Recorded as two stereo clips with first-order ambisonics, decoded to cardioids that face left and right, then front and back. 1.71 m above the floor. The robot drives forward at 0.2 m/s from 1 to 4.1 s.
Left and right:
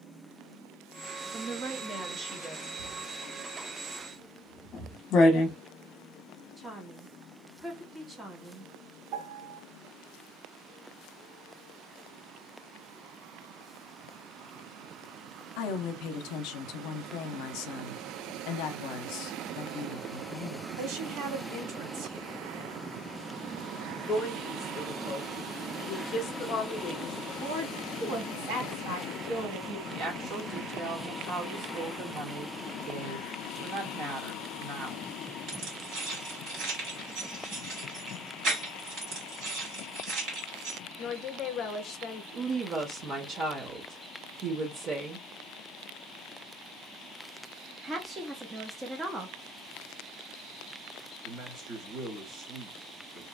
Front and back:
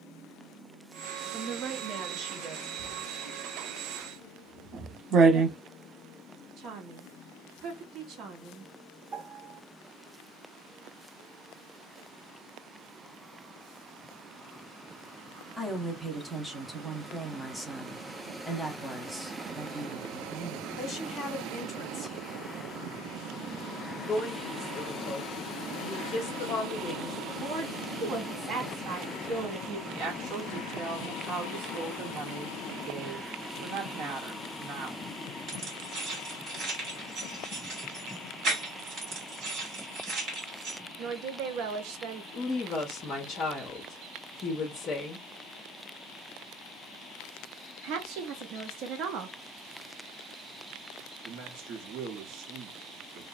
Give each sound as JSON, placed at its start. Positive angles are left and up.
{"t": 1.3, "sound": "a woman speaking", "azimuth_deg": -140, "distance_m": 0.7}
{"t": 2.8, "sound": "writing", "azimuth_deg": 125, "distance_m": 0.7}
{"t": 6.6, "sound": "a woman speaking", "azimuth_deg": -165, "distance_m": 0.8}
{"t": 9.1, "sound": "a piano", "azimuth_deg": -120, "distance_m": 1.1}
{"t": 15.6, "sound": "a woman speaking", "azimuth_deg": 90, "distance_m": 0.6}
{"t": 20.8, "sound": "a woman speaking", "azimuth_deg": -65, "distance_m": 1.1}
{"t": 24.1, "sound": "a woman speaking", "azimuth_deg": 40, "distance_m": 0.7}
{"t": 27.4, "sound": "a woman speaking", "azimuth_deg": -115, "distance_m": 2.0}
{"t": 29.9, "sound": "a woman speaking", "azimuth_deg": -135, "distance_m": 1.1}
{"t": 35.5, "sound": "keys jangling", "azimuth_deg": -130, "distance_m": 1.7}
{"t": 41.0, "sound": "a woman speaking", "azimuth_deg": 145, "distance_m": 0.6}
{"t": 42.3, "sound": "a woman speaking", "azimuth_deg": -50, "distance_m": 0.7}
{"t": 47.8, "sound": "a woman speaking", "azimuth_deg": -165, "distance_m": 0.5}
{"t": 51.2, "sound": "a man speaking", "azimuth_deg": -150, "distance_m": 0.9}